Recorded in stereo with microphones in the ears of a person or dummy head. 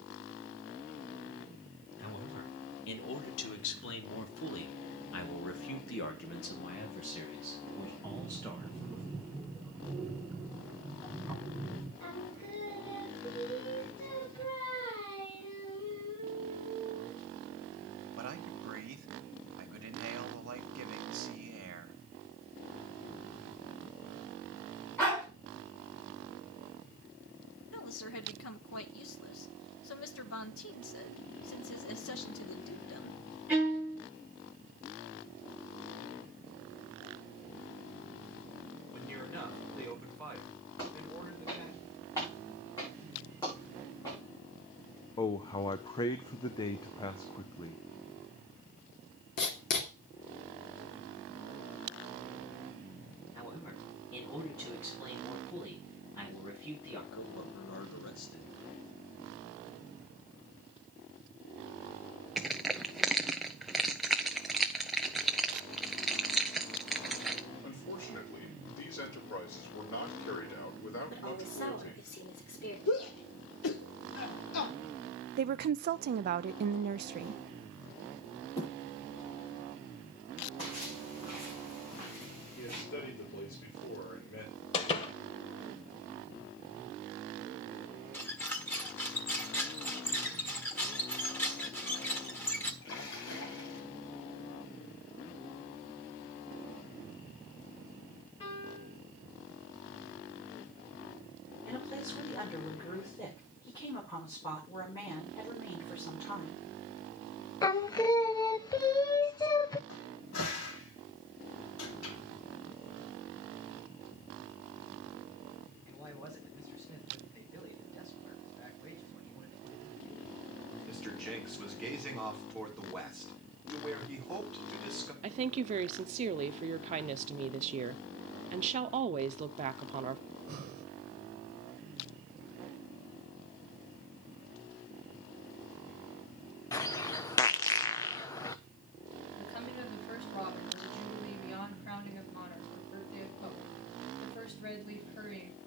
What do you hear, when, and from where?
2.0 s a man speaking: 60° left (ahead or behind), 3.5 m; by 9.1 s 5° left (ahead or behind), 2 m
8.1 s breathing: 5° left (ahead or behind), 5 m
12.0 s singing: 30° left (ahead or behind), 2 m
18.2 s a man speaking: 65° right (ahead or behind), 1.5 m
25.0 s a dog barking: 15° left (ahead or behind), 6 m
27.7 s a woman speaking: 80° left, 1.3 m
33.5 s a violin: 5° right (ahead or behind), 4 m
38.9 s a man speaking: 15° left (ahead or behind), 6 m
40.8 s footsteps: 30° left (ahead or behind), 8.5 m; by 44.2 s 25° left (ahead or behind), 6.5 m
45.2 s a man speaking: 30° left (ahead or behind), 0.6 m
49.4 s writing: 55° left (ahead or behind), 2.5 m
53.3 s a man speaking: 30° left (ahead or behind), 7 m
57.1 s a man speaking: 80° left, 1.3 m
62.4 s crushing: 5° left (ahead or behind), 0.7 m
67.6 s a man speaking: 75° left (ahead or behind), 3.5 m
71.1 s a woman speaking: 60° left (ahead or behind), 4.5 m
72.9 s a shout: 70° left (ahead or behind), 0.8 m
75.4 s a woman speaking: 45° right (ahead or behind), 0.5 m
78.6 s a thud: 30° left (ahead or behind), 7.5 m
80.6 s footsteps: 40° left (ahead or behind), 4.5 m; by 82.8 s 45° left (ahead or behind), 7 m
82.6 s a man speaking: 65° left (ahead or behind), 4.5 m
84.7 s a door slam: 30° left (ahead or behind), 1.4 m
88.1 s a squeak: 10° left (ahead or behind), 1.4 m
92.8 s a splash: 70° left (ahead or behind), 4 m
98.4 s a piano: 35° left (ahead or behind), 8.5 m
101.7 s a woman speaking: 30° left (ahead or behind), 7 m
107.6 s singing: 25° left (ahead or behind), 0.5 m
109.9 s a cupboard door: 80° left, 3 m
115.9 s a man speaking: 20° left (ahead or behind), 7.5 m
120.9 s a man speaking: 5° left (ahead or behind), 3 m
125.2 s a woman speaking: 40° right (ahead or behind), 0.7 m
130.3 s breathing: 50° right (ahead or behind), 1.0 m
136.7 s a bird: 20° left (ahead or behind), 0.6 m
139.4 s a woman speaking: 40° left (ahead or behind), 7.5 m